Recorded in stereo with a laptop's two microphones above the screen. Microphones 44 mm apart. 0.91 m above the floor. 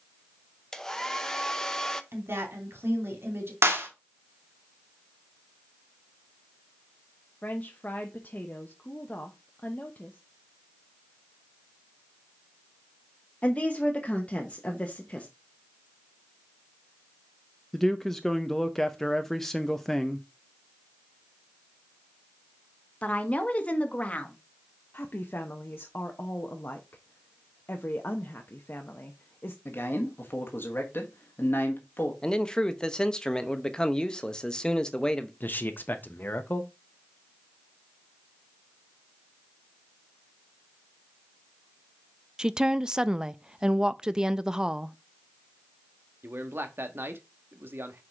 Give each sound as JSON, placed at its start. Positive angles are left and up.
{"t": 0.7, "sound": "a hair dryer", "side_deg": 10, "distance_m": 0.7}
{"t": 2.1, "sound": "a woman speaking", "side_deg": -70, "distance_m": 2.5}
{"t": 3.6, "sound": "a clap", "side_deg": -70, "distance_m": 1.5}
{"t": 7.4, "sound": "a woman speaking", "side_deg": 40, "distance_m": 1.0}
{"t": 13.4, "sound": "a woman speaking", "side_deg": 30, "distance_m": 1.0}
{"t": 17.7, "sound": "a man speaking", "side_deg": 10, "distance_m": 0.5}
{"t": 23.0, "sound": "a woman speaking", "side_deg": 35, "distance_m": 1.3}
{"t": 24.9, "sound": "a woman speaking", "side_deg": 55, "distance_m": 0.7}
{"t": 29.6, "sound": "a man speaking", "side_deg": 60, "distance_m": 1.5}
{"t": 32.2, "sound": "a man speaking", "side_deg": 20, "distance_m": 0.7}
{"t": 35.4, "sound": "a man speaking", "side_deg": 45, "distance_m": 1.0}
{"t": 42.4, "sound": "a woman speaking", "side_deg": -15, "distance_m": 0.5}
{"t": 46.2, "sound": "a man speaking", "side_deg": -60, "distance_m": 1.3}